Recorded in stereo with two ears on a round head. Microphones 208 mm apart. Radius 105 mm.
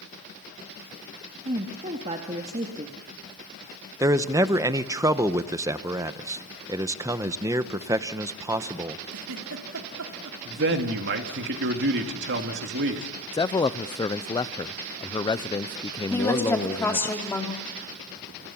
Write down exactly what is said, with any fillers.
There is never any trouble with this apparatus. It has come as near perfection as possible. Then you might think it your duty to tell Missus Lee. Several of her servants left her, and her residence became he more lonely than ever.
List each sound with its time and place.
1.4 s a woman speaking: 25° right (ahead or behind), 1.8 m
4.0 s a man speaking: 15° right (ahead or behind), 0.9 m
9.1 s a giggle: 60° right (ahead or behind), 2.5 m
10.4 s a man speaking: 55° right (ahead or behind), 2.5 m
13.3 s a man speaking: 15° left (ahead or behind), 0.6 m
16.1 s a woman speaking: 10° left (ahead or behind), 3 m